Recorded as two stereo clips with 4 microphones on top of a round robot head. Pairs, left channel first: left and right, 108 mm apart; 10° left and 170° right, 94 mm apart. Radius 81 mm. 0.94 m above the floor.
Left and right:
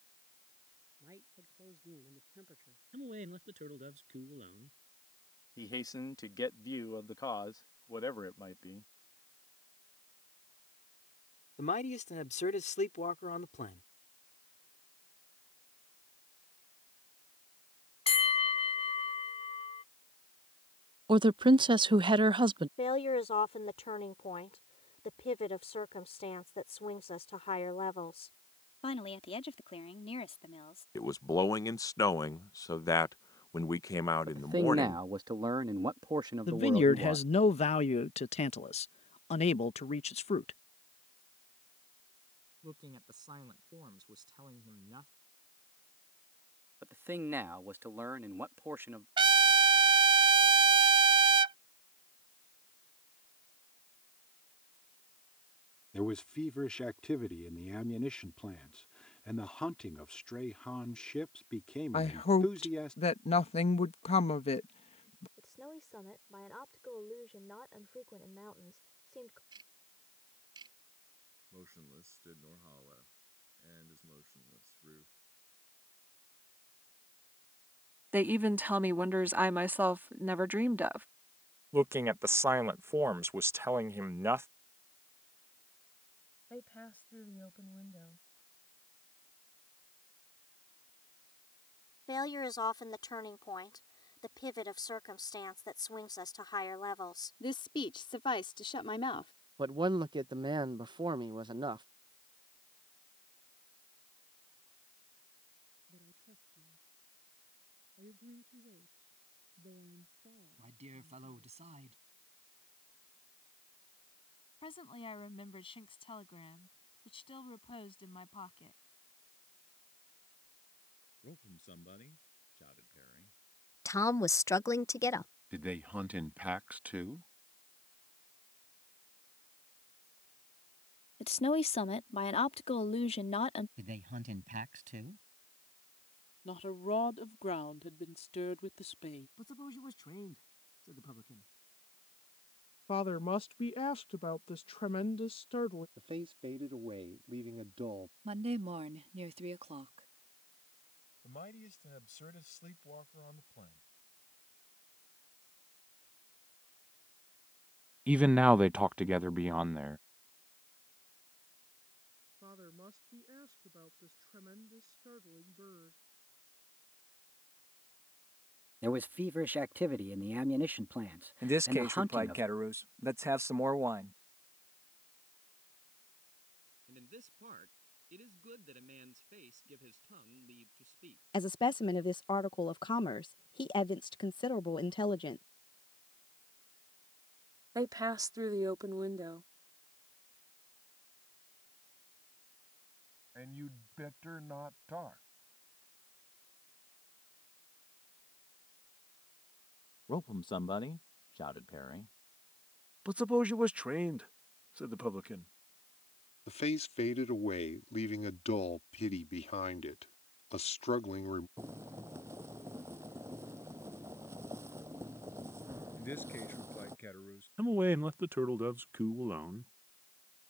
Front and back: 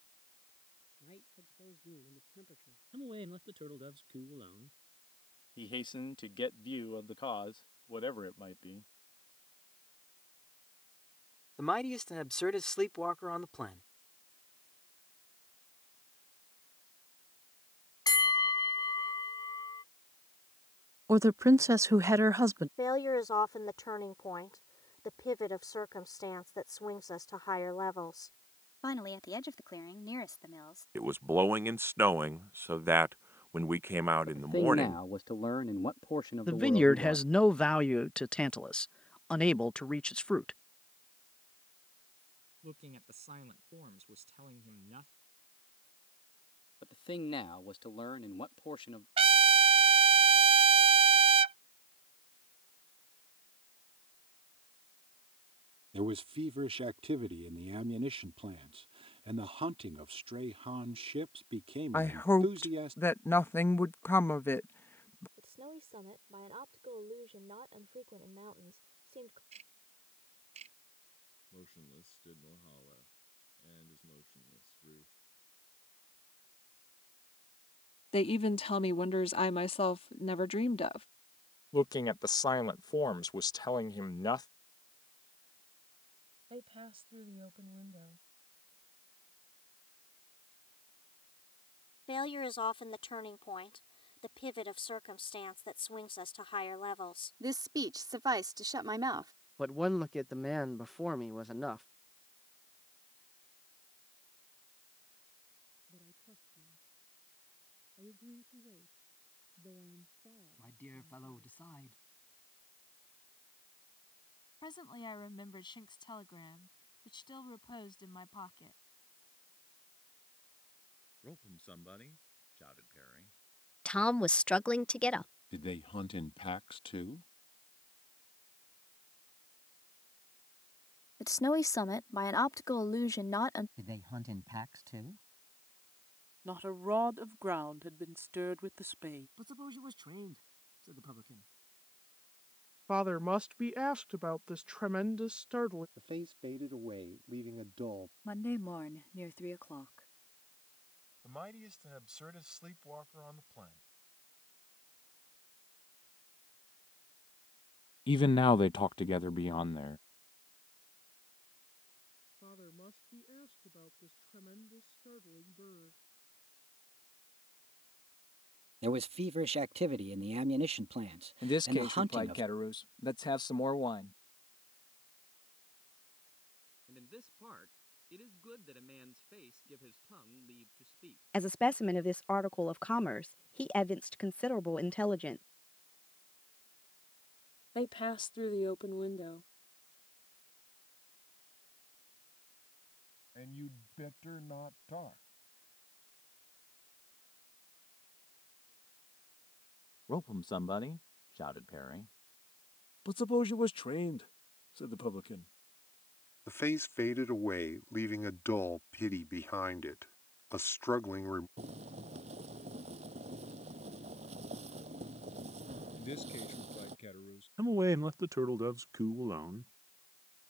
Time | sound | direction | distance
1.0 | a man speaking | 30° right | ?
2.9 | a man speaking | 120° right | ?
5.6 | a man speaking | 35° left | ?
11.6 | a man speaking | 95° left | ?
18.1 | a bell | 55° left | ?
21.1 | a woman speaking | 115° right | ?
22.8 | a woman speaking | 60° left | ?
28.8 | a woman speaking | 60° left | ?
30.9 | a man speaking | 135° left | ?
34.3 | a man speaking | 40° right | ?
36.5 | a man speaking | 90° left | ?
42.6 | a man speaking | 150° right | ?
46.8 | a man speaking | 20° right | ?
49.2 | a trumpet | 140° right | ?
55.9 | a man speaking | 175° left | ?
61.9 | a woman speaking | 75° left | ?
65.4 | a woman speaking | straight behind | ?
69.5 | ticking | 150° right | ?
71.5 | a man speaking | 25° right | ?
78.1 | a woman speaking | 15° right | ?
81.7 | a man speaking | 25° right | ?
86.5 | a woman speaking | 170° left | ?
92.1 | a woman speaking | 35° left | ?
97.4 | a woman speaking | 145° left | ?
99.6 | a man speaking | 80° right | ?
105.9 | a woman speaking | 95° right | ?
110.6 | a man speaking | 65° right | ?
114.6 | a woman speaking | 50° left | ?
121.2 | a man speaking | 90° left | ?
123.8 | a woman speaking | 75° left | ?
125.5 | a man speaking | 15° right | ?
131.2 | a woman speaking | 65° left | ?
133.8 | a man speaking | 105° right | ?
136.4 | a woman speaking | 125° left | ?
139.4 | a man speaking | 150° left | ?
142.9 | a woman speaking | 110° left | ?
146.0 | a man speaking | 135° right | ?
148.2 | a woman speaking | 60° right | ?
151.2 | a man speaking | 110° left | ?
158.1 | a man speaking | 10° right | ?
162.4 | a woman speaking | 35° right | ?
168.8 | a man speaking | 165° right | ?
171.4 | a man speaking | 25° right | ?
176.9 | a man speaking | 85° right | ?
181.3 | a woman speaking | 80° left | ?
187.8 | a woman speaking | 35° right | ?
193.3 | a man speaking | 15° right | ?
200.1 | a man speaking | 45° left | ?
203.1 | a man speaking | 10° right | ?
206.5 | a man speaking | 75° left | ?
211.6 | boiling | 160° right | ?
216.0 | a man speaking | 20° left | ?
217.6 | a man speaking | 150° right | ?